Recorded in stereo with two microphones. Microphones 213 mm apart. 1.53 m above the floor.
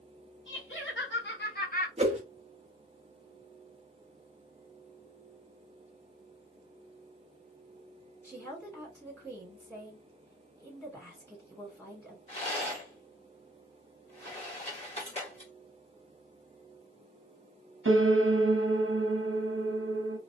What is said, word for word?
She held it out to the queen, saying, "In the basket you will find a..."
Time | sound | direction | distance
0.5 | laughter | 60° left (ahead or behind) | 0.9 m
2.0 | a whoosh | 30° right (ahead or behind) | 0.6 m
8.2 | a woman speaking | 10° left (ahead or behind) | 1.4 m
12.3 | a rattle | 30° left (ahead or behind) | 1.2 m
17.9 | a piano | 70° right (ahead or behind) | 0.6 m